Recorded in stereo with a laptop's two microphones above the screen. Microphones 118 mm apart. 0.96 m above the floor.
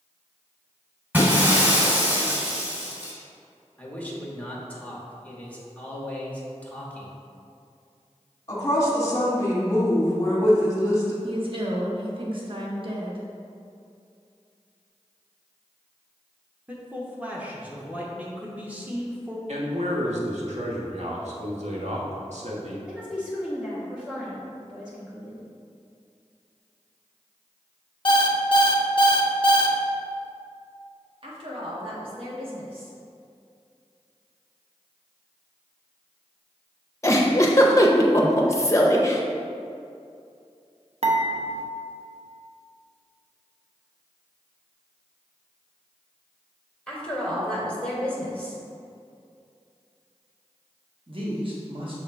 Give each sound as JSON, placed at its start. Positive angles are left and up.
{"t": 1.1, "sound": "breaking glass", "side_deg": -15, "distance_m": 1.2}
{"t": 3.8, "sound": "a man speaking", "side_deg": 15, "distance_m": 1.5}
{"t": 8.5, "sound": "a woman speaking", "side_deg": 30, "distance_m": 1.9}
{"t": 11.2, "sound": "a woman speaking", "side_deg": -45, "distance_m": 1.0}
{"t": 16.7, "sound": "a man speaking", "side_deg": -10, "distance_m": 0.8}
{"t": 19.5, "sound": "a man speaking", "side_deg": -75, "distance_m": 1.1}
{"t": 22.9, "sound": "a woman speaking", "side_deg": -10, "distance_m": 1.5}
{"t": 28.1, "sound": "an alarm clock", "side_deg": 45, "distance_m": 0.7}
{"t": 31.2, "sound": "a woman speaking", "side_deg": -50, "distance_m": 1.7}
{"t": 37.0, "sound": "a giggle", "side_deg": 25, "distance_m": 0.5}
{"t": 41.0, "sound": "dishes clattering", "side_deg": -60, "distance_m": 0.7}
{"t": 46.9, "sound": "a woman speaking", "side_deg": 5, "distance_m": 2.0}
{"t": 51.1, "sound": "a man speaking", "side_deg": -50, "distance_m": 1.2}